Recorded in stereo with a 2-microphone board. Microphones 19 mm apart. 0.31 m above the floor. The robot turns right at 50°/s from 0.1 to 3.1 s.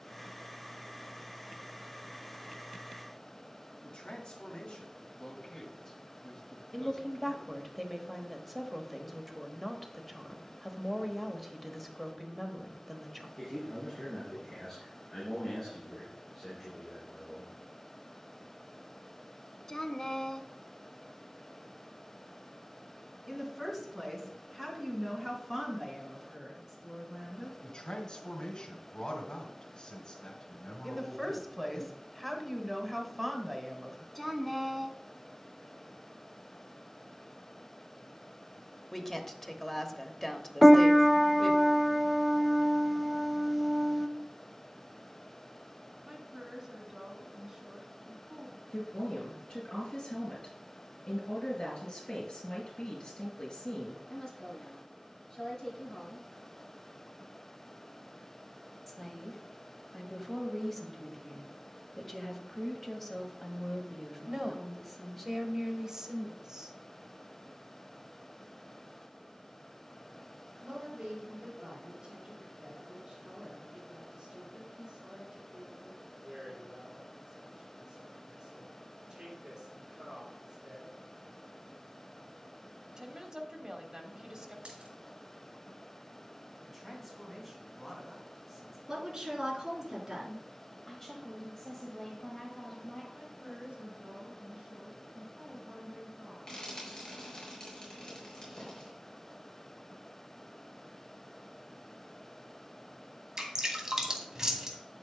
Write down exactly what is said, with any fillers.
The transformation locate. In looking backward, they may find that several things which were not the charm have more reality to this groping memory than the charm. If you come fair enough to ask, I won't ask you very sexually that level. Done. In the first place, how do you know how fond I am of her, Lord Lambeth? The transformation brought about since that memorable... In the first place, how do you know how fond I am of her? Done. We can't take Alaska down to the States. We've... My prayers are dull and short and cold. Duke William took off his helmet in order that his face might be distinctly seen. I must go now. Shall I take you home? Slave, I before reasoned with you, but you have proved yourself unworthy of my no, condescension. They are merely symbols. Mother bade him goodbye and attempted to bed, which, however, did not disturb her peace or interfere with her. Very well, take this and cut off instead. Ten minutes after mailing them, he discovered the transformation brought about since... What would Sherlock Holmes have done? I chuckled excessively when I thought of my... My prayers are dull and short and full of wandering thoughts.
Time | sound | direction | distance
3.8 | a man speaking | 60° left (ahead or behind) | 2.5 m
5.2 | a man speaking | 30° left (ahead or behind) | 1.7 m
6.7 | a woman speaking | 5° left (ahead or behind) | 1.0 m
13.4 | a man speaking | 10° left (ahead or behind) | 4.5 m
19.7 | a woman speaking | 30° left (ahead or behind) | 1.0 m
23.3 | a woman speaking | centre (ahead or behind) | 3.5 m
27.6 | a man speaking | 45° left (ahead or behind) | 2 m
30.8 | a woman speaking | 5° left (ahead or behind) | 1.3 m
34.1 | a woman speaking | 5° left (ahead or behind) | 1.9 m
38.9 | a woman speaking | 15° left (ahead or behind) | 1.0 m
40.6 | a piano | centre (ahead or behind) | 0.5 m
46.0 | a woman speaking | 20° right (ahead or behind) | 3 m
48.7 | a woman speaking | 50° left (ahead or behind) | 5.5 m
54.1 | a woman speaking | 35° left (ahead or behind) | 6 m
58.9 | a woman speaking | 10° left (ahead or behind) | 2 m
64.2 | a woman speaking | 25° right (ahead or behind) | 1.3 m
70.6 | a woman speaking | 45° right (ahead or behind) | 3.5 m
76.2 | a man speaking | 35° right (ahead or behind) | 6 m
83.0 | a woman speaking | 30° right (ahead or behind) | 1.6 m
84.7 | a dropped coin | 65° right (ahead or behind) | 5.5 m
86.6 | a man speaking | 5° left (ahead or behind) | 3 m
88.9 | a woman speaking | 30° right (ahead or behind) | 3.5 m
90.9 | a woman speaking | 20° left (ahead or behind) | 1.9 m
93.1 | a woman speaking | 50° right (ahead or behind) | 3 m
96.5 | frying | 35° left (ahead or behind) | 5.5 m
103.4 | dripping | 25° right (ahead or behind) | 2.0 m